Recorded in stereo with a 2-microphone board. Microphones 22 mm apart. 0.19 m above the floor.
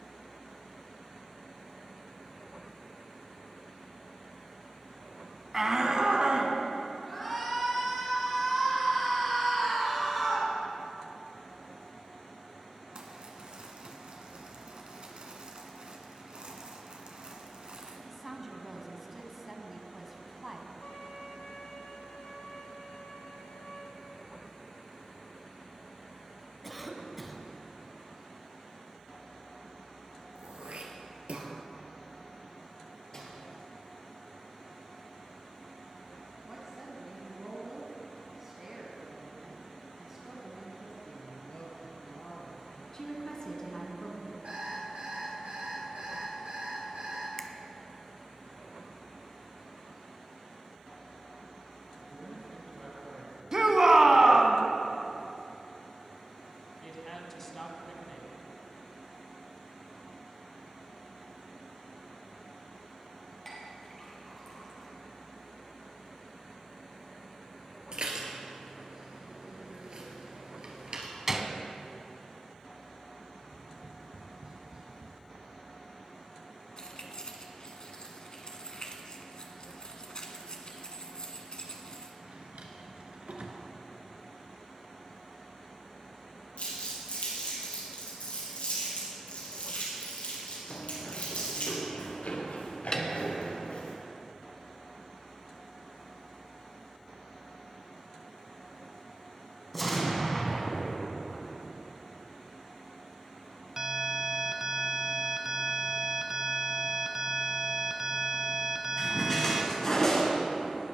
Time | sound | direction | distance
5.5 | a shout | 15° right (ahead or behind) | 1.3 m
7.0 | a shout | centre (ahead or behind) | 3.5 m
12.9 | crumpling | 45° right (ahead or behind) | 1.6 m
18.1 | a woman speaking | 5° right (ahead or behind) | 1.0 m
20.8 | a flute | 85° left | 2.0 m
26.6 | a cough | centre (ahead or behind) | 1.4 m
30.4 | throat clearing | 60° right (ahead or behind) | 1.8 m
33.1 | a microwave | 30° left (ahead or behind) | 3.5 m
36.5 | a woman speaking | 15° right (ahead or behind) | 1.4 m
41.0 | a man speaking | 50° left (ahead or behind) | 3 m
42.9 | a woman speaking | 30° left (ahead or behind) | 2 m
44.4 | an alarm clock | 80° right | 5 m
47.4 | a finger snap | 15° left (ahead or behind) | 0.9 m
52.0 | a man speaking | 15° left (ahead or behind) | 4 m
53.5 | a shout | 25° right (ahead or behind) | 1.3 m
56.8 | a woman speaking | 10° left (ahead or behind) | 1.5 m
63.5 | a clink | 10° left (ahead or behind) | 3 m
67.9 | dishes clattering | 40° right (ahead or behind) | 2.5 m
71.3 | a gunshot | 15° right (ahead or behind) | 0.9 m
73.4 | tapping | 35° right (ahead or behind) | 1.8 m
76.8 | keys jangling | 40° left (ahead or behind) | 1.4 m
82.2 | a drawer | 65° right (ahead or behind) | 1.6 m
86.6 | crumpling | 75° left (ahead or behind) | 5 m
90.7 | running footsteps | 65° left (ahead or behind) | 0.7 m
92.9 | a snare drum | 25° left (ahead or behind) | 1.2 m
99.7 | an explosion | 5° left (ahead or behind) | 1.8 m
103.8 | an alarm | 20° right (ahead or behind) | 0.9 m
109.0 | a splash | 25° left (ahead or behind) | 2.5 m